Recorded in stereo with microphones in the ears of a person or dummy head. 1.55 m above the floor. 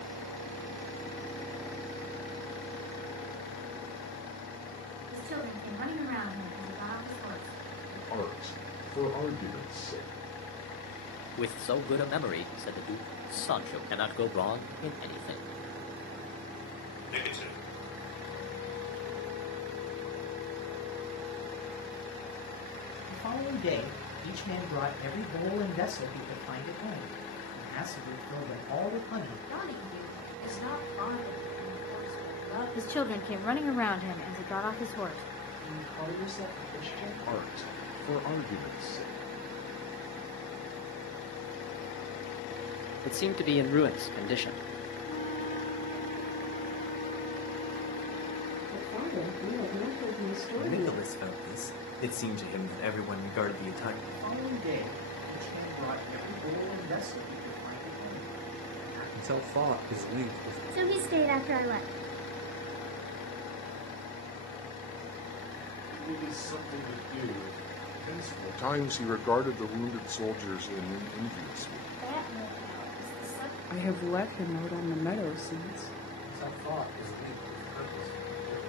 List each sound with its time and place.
5.1 s a woman speaking: 50° right (ahead or behind), 4 m
8.1 s a man speaking: 25° left (ahead or behind), 1.7 m
11.4 s a man speaking: 65° left (ahead or behind), 0.8 m
17.1 s a man speaking: 55° left (ahead or behind), 5 m
23.1 s a man speaking: 70° left (ahead or behind), 1.9 m
29.5 s a woman speaking: 85° left, 3 m
32.8 s a woman speaking: 10° left (ahead or behind), 0.7 m
35.6 s a woman speaking: 35° left (ahead or behind), 5 m
37.3 s a man speaking: 65° left (ahead or behind), 0.6 m
43.0 s a man speaking: 60° left (ahead or behind), 0.6 m
45.0 s a flute: 60° left (ahead or behind), 7 m
48.7 s a woman speaking: 20° left (ahead or behind), 5.5 m
50.6 s a man speaking: 60° left (ahead or behind), 1.5 m
54.0 s a man speaking: 75° right (ahead or behind), 2.5 m
59.1 s a man speaking: 55° right (ahead or behind), 0.7 m
60.7 s a woman speaking: 50° right (ahead or behind), 0.8 m
65.9 s a man speaking: 75° left (ahead or behind), 5 m
68.6 s a man speaking: 15° left (ahead or behind), 0.8 m
72.0 s a woman speaking: 10° left (ahead or behind), 3 m
73.7 s a woman speaking: 15° left (ahead or behind), 0.7 m
76.3 s a man speaking: 75° left (ahead or behind), 4.5 m